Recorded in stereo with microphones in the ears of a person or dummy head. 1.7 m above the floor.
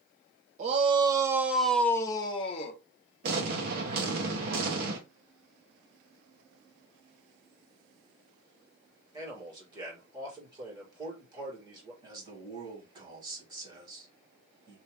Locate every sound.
0.6 s a shout: 40° right (ahead or behind), 0.9 m; by 2.8 s 40° left (ahead or behind), 1.0 m
3.2 s an explosion: 55° right (ahead or behind), 1.2 m
9.1 s a man speaking: 30° right (ahead or behind), 2 m
12.0 s a man speaking: 25° right (ahead or behind), 2.5 m